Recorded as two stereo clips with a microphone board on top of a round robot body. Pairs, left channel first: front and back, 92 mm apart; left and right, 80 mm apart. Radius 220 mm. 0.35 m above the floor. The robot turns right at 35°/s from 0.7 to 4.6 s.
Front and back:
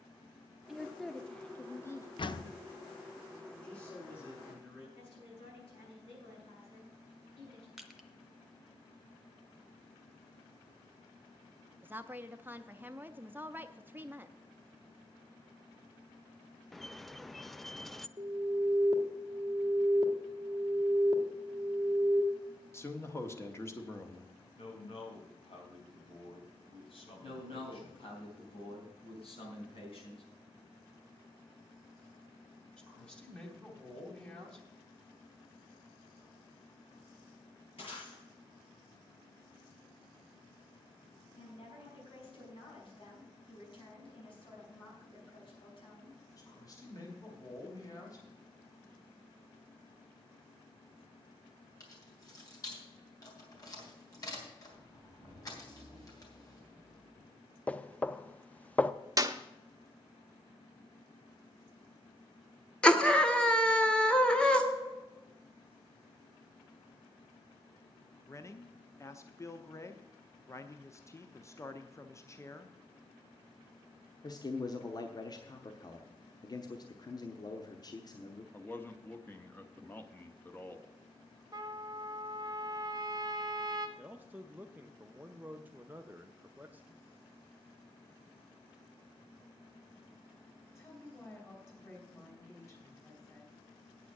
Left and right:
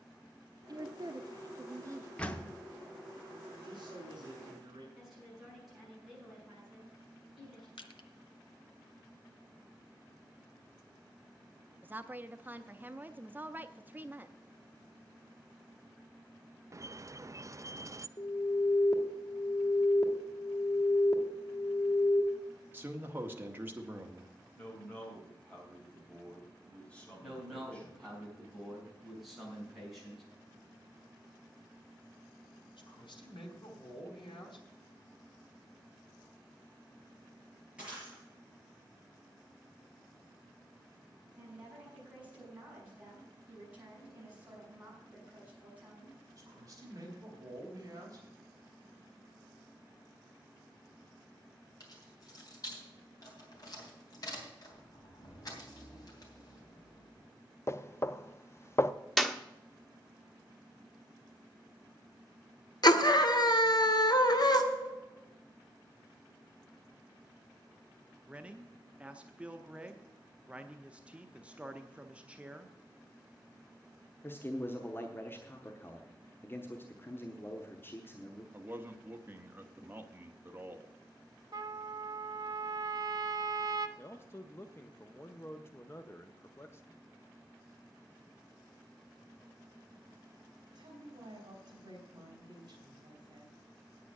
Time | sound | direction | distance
0.7 | a woman speaking | 95° right | 1.2 m
2.2 | a door slam | 15° left | 0.9 m
3.6 | a man speaking | 75° right | 6 m
5.0 | a woman speaking | 5° right | 6.5 m
7.8 | crushing | 90° left | 0.9 m
11.8 | a woman speaking | 135° right | 0.8 m
16.7 | a squeak | 90° right | 0.6 m
18.2 | an alarm | 135° left | 1.2 m
22.7 | a man speaking | 45° right | 1.8 m
24.6 | a man speaking | 15° left | 4 m
27.2 | a man speaking | 5° right | 4.5 m
32.8 | a man speaking | 75° left | 2.5 m
37.8 | breaking glass | 15° right | 7.5 m
41.4 | a woman speaking | 20° right | 5.5 m
46.4 | a man speaking | 50° right | 3 m
51.8 | keys jangling | 50° left | 3.5 m
57.7 | knocking | 65° left | 0.8 m
59.2 | a clap | 175° left | 1.2 m
62.8 | a scream | 75° left | 2 m
68.3 | a man speaking | 25° right | 1.0 m
74.2 | a man speaking | 30° left | 1.2 m
78.5 | a man speaking | 50° right | 1.4 m
81.5 | a trumpet | 130° right | 0.6 m
84.0 | a man speaking | 120° left | 0.9 m
90.8 | a woman speaking | 60° right | 4.5 m